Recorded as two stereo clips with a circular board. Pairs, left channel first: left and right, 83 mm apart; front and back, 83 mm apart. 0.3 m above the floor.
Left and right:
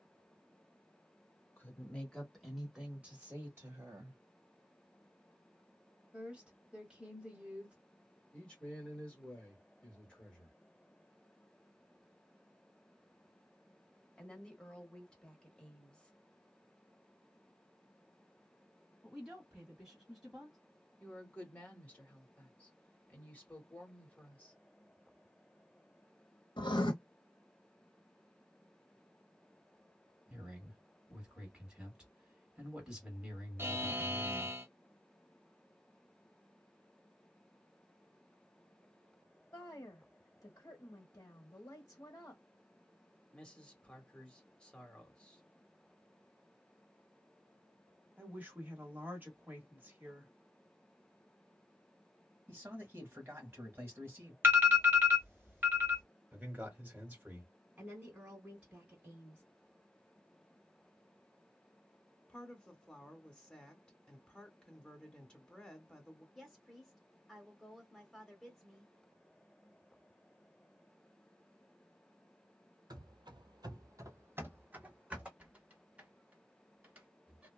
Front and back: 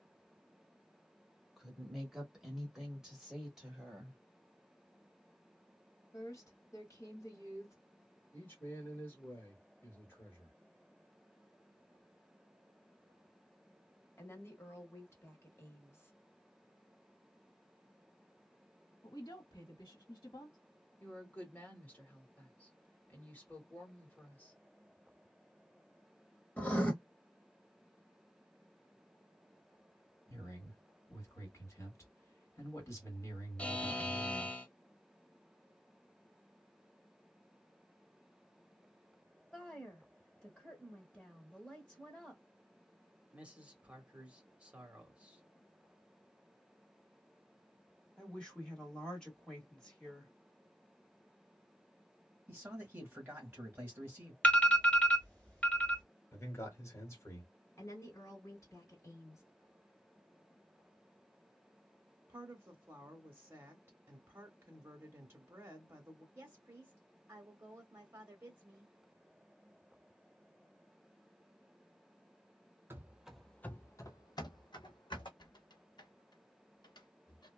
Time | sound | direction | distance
1.6 | a woman speaking | 100° left | 1.3 m
6.1 | a woman speaking | 20° right | 1.5 m
8.3 | a man speaking | 25° left | 1.5 m
14.2 | a woman speaking | 20° left | 1.0 m
19.0 | a woman speaking | 5° right | 1.3 m
21.0 | a woman speaking | 40° left | 1.4 m
26.6 | writing | 70° left | 0.8 m
30.3 | a man speaking | 20° right | 1.9 m
33.6 | a buzzer | 65° right | 0.6 m
39.5 | a woman speaking | 65° left | 1.1 m
43.3 | a man speaking | 145° left | 1.2 m
48.2 | a woman speaking | 65° right | 1.5 m
52.5 | a man speaking | 130° right | 1.2 m
54.4 | an alarm | 65° right | 1.5 m
56.3 | a man speaking | 30° right | 1.6 m
57.8 | a woman speaking | 25° right | 1.8 m
62.3 | a woman speaking | 155° left | 1.0 m
66.3 | a woman speaking | 170° left | 0.9 m
72.9 | running footsteps | 115° right | 0.6 m
75.4 | a squeak | 20° right | 1.1 m